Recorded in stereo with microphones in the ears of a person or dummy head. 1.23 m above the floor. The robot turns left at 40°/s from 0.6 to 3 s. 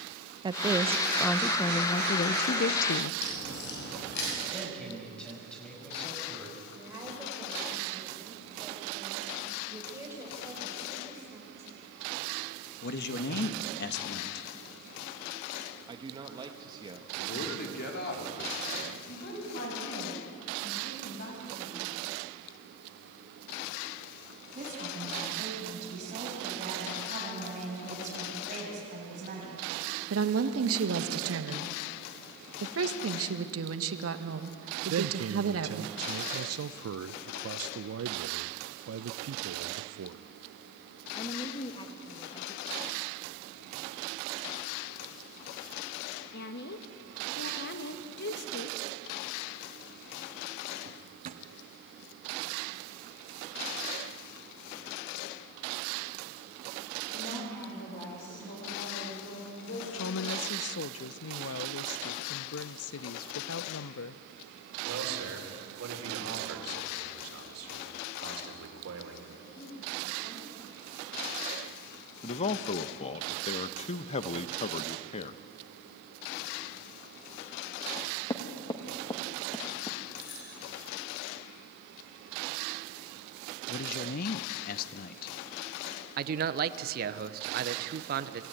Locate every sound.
0.4 s a woman speaking: 160° right, 0.6 m; by 3.1 s 105° left, 0.6 m
3.2 s a crack: 60° left (ahead or behind), 6 m
4.5 s a man speaking: 5° left (ahead or behind), 6 m
6.7 s a woman speaking: 15° right (ahead or behind), 6 m
12.8 s a man speaking: 60° left (ahead or behind), 1.4 m
15.9 s a man speaking: 25° right (ahead or behind), 1.1 m
17.2 s a man speaking: 60° left (ahead or behind), 4 m
19.1 s a woman speaking: 60° left (ahead or behind), 6.5 m
24.6 s a woman speaking: 40° right (ahead or behind), 8 m
30.1 s a woman speaking: 75° right (ahead or behind), 1.5 m
34.9 s a man speaking: 80° right, 0.6 m
41.1 s a woman speaking: 30° left (ahead or behind), 1.1 m
46.3 s a woman speaking: 60° left (ahead or behind), 1.7 m
50.9 s a drawer: 45° right (ahead or behind), 1.1 m
57.1 s a woman speaking: 65° left (ahead or behind), 4 m
59.9 s a woman speaking: 75° left (ahead or behind), 0.7 m
64.8 s a man speaking: 85° right, 4.5 m
69.3 s a woman speaking: 30° left (ahead or behind), 3.5 m
72.2 s a man speaking: 40° left (ahead or behind), 0.7 m
78.0 s knocking: 25° left (ahead or behind), 1.7 m
80.2 s a bicycle bell: 60° left (ahead or behind), 5.5 m
83.7 s a man speaking: 50° left (ahead or behind), 0.6 m
86.2 s a man speaking: 50° right (ahead or behind), 0.9 m